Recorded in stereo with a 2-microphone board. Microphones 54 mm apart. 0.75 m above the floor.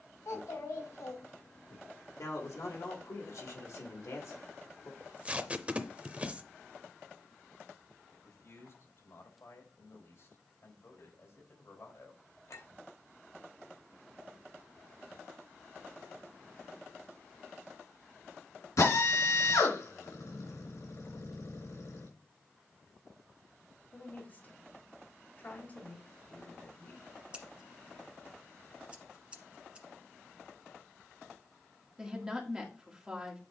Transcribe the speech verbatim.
Now, it was not at all queer that she should have seen him dancing. Refused to modify it in the least, and voted as if in bravado. Trying to make food at least. They had not met for five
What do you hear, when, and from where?
0.2 s a child speaking: 80° left, 2.5 m; by 1.8 s 85° left, 1.7 m
2.2 s a man speaking: 70° left (ahead or behind), 2.5 m
5.0 s tape being pulled: 25° right (ahead or behind), 0.6 m
8.1 s a man speaking: 60° left (ahead or behind), 3.5 m
12.5 s a clink: 70° left (ahead or behind), 3 m
18.8 s a drill: 85° left, 3 m
23.9 s a woman speaking: 35° left (ahead or behind), 1.9 m
27.3 s scissors: 25° right (ahead or behind), 1.5 m
32.0 s a woman speaking: 20° right (ahead or behind), 1.5 m